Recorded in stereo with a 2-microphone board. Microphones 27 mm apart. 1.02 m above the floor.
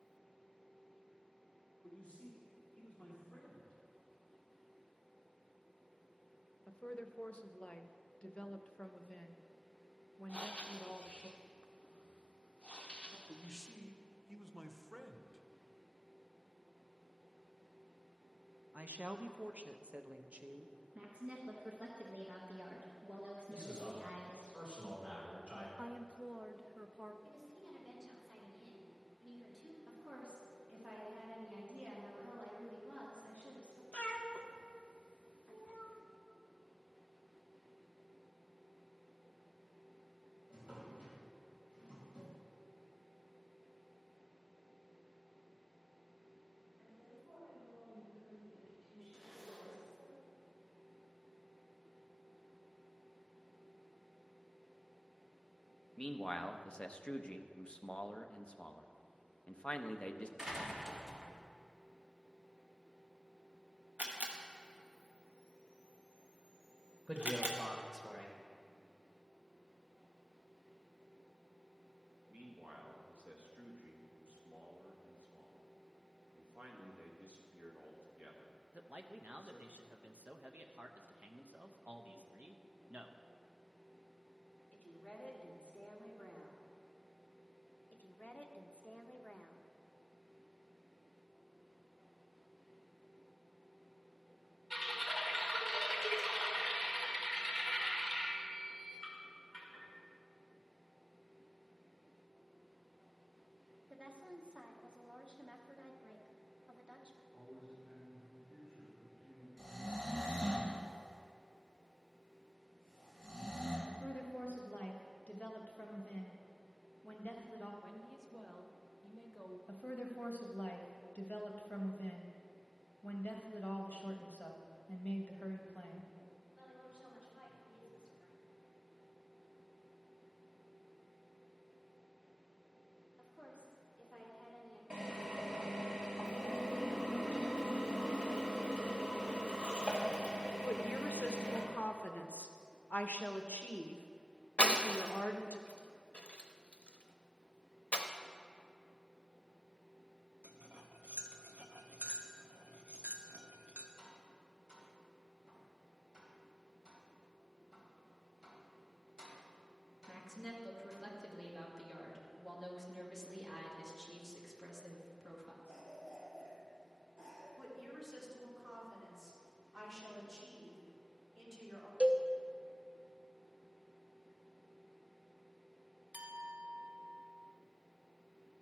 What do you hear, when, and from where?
1.8 s a man speaking: 45° left (ahead or behind), 1.9 m
6.7 s a woman speaking: 45° left (ahead or behind), 0.5 m
10.3 s breathing: 50° left (ahead or behind), 0.7 m
13.3 s a man speaking: centre (ahead or behind), 0.6 m
18.7 s a woman speaking: 60° right (ahead or behind), 0.6 m
20.9 s a woman speaking: 60° right (ahead or behind), 1.0 m
23.5 s a man speaking: 40° right (ahead or behind), 2.5 m
25.8 s a woman speaking: 35° right (ahead or behind), 0.5 m
27.2 s a woman speaking: centre (ahead or behind), 3 m
29.9 s a woman speaking: 55° right (ahead or behind), 1.9 m
33.9 s a cat meowing: 60° left (ahead or behind), 0.8 m
40.5 s a drawer: 35° right (ahead or behind), 3 m
46.8 s a woman speaking: 5° left (ahead or behind), 4 m
49.1 s a zipper: 5° left (ahead or behind), 1.4 m
56.0 s a man speaking: 40° left (ahead or behind), 0.6 m
60.4 s a door slam: 15° right (ahead or behind), 1.6 m
64.0 s a camera shutter: 65° right (ahead or behind), 1.2 m
67.1 s a man speaking: 20° right (ahead or behind), 0.9 m
72.3 s a man speaking: 65° right (ahead or behind), 1.3 m
78.7 s a man speaking: 65° right (ahead or behind), 0.6 m
84.7 s a woman speaking: 45° left (ahead or behind), 1.8 m
87.9 s a woman speaking: 60° left (ahead or behind), 0.8 m
94.7 s typing on a keyboard: 15° left (ahead or behind), 1.9 m
99.7 s a piano: 20° right (ahead or behind), 2 m
103.9 s a woman speaking: 35° right (ahead or behind), 1.0 m
107.3 s a man speaking: 10° right (ahead or behind), 2.5 m
109.6 s snoring: 5° left (ahead or behind), 4 m
113.9 s a woman speaking: 60° left (ahead or behind), 0.9 m
117.8 s a woman speaking: 20° left (ahead or behind), 0.9 m
119.7 s a woman speaking: 70° left (ahead or behind), 1.1 m
126.5 s a woman speaking: 40° right (ahead or behind), 2.5 m
133.2 s a woman speaking: 40° left (ahead or behind), 2.5 m
134.9 s a drill: 55° right (ahead or behind), 2.5 m
140.6 s a woman speaking: 70° left (ahead or behind), 0.7 m
144.6 s breaking glass: 55° left (ahead or behind), 0.6 m
150.4 s cutlery clinking: 65° right (ahead or behind), 0.6 m
154.0 s tapping: 25° right (ahead or behind), 3 m
160.1 s a woman speaking: 10° left (ahead or behind), 2.0 m
165.6 s a cough: 55° right (ahead or behind), 4 m
167.6 s a woman speaking: 5° right (ahead or behind), 3.5 m
172.0 s a cowbell: 40° right (ahead or behind), 0.6 m
176.1 s a clink: 75° right (ahead or behind), 1.4 m